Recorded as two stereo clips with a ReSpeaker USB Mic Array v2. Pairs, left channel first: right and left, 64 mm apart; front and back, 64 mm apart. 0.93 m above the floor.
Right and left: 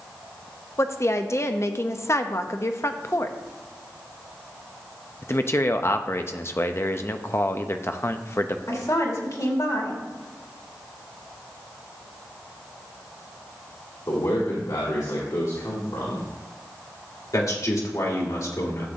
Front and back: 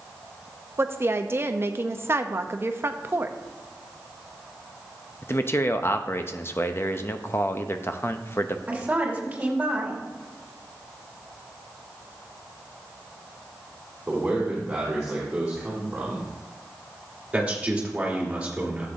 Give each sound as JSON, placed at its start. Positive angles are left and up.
{"t": 0.8, "sound": "a woman speaking", "azimuth_deg": -130, "distance_m": 0.7}
{"t": 5.2, "sound": "a man speaking", "azimuth_deg": -45, "distance_m": 0.7}
{"t": 8.7, "sound": "a woman speaking", "azimuth_deg": -115, "distance_m": 2.0}
{"t": 14.1, "sound": "a man speaking", "azimuth_deg": -100, "distance_m": 2.5}
{"t": 17.3, "sound": "a man speaking", "azimuth_deg": -110, "distance_m": 2.5}